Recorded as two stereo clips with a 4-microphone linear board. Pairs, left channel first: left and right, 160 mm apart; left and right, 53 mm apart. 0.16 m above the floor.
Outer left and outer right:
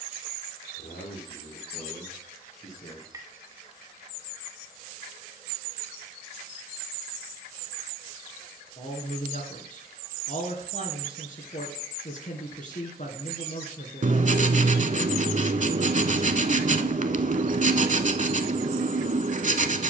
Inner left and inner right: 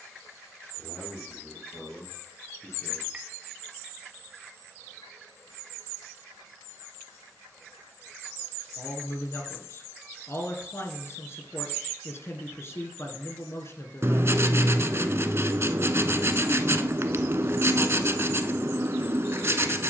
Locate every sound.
0.8 s a man speaking: 60° left (ahead or behind), 3.5 m; by 3.0 s 50° left (ahead or behind), 3.5 m
3.1 s tapping: 20° right (ahead or behind), 0.9 m
8.8 s a man speaking: 55° left (ahead or behind), 1.8 m
14.0 s writing: 50° right (ahead or behind), 0.6 m